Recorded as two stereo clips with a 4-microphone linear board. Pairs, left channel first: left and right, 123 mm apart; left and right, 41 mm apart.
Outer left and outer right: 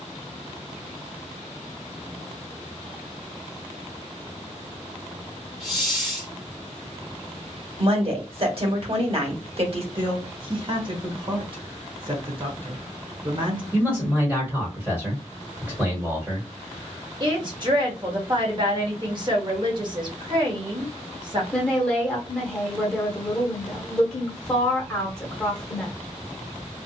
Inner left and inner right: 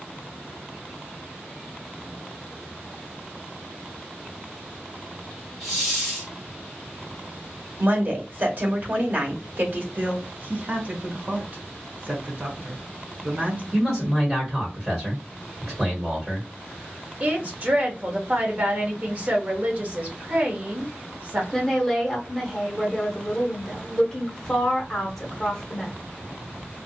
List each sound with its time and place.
5.6 s a hiss: centre (ahead or behind), 1.3 m
7.8 s a woman speaking: 45° right (ahead or behind), 1.1 m
9.9 s a man speaking: 40° right (ahead or behind), 1.0 m
13.7 s a man speaking: 10° right (ahead or behind), 1.5 m
17.2 s a woman speaking: 35° right (ahead or behind), 0.9 m
21.5 s a woman speaking: 5° left (ahead or behind), 0.9 m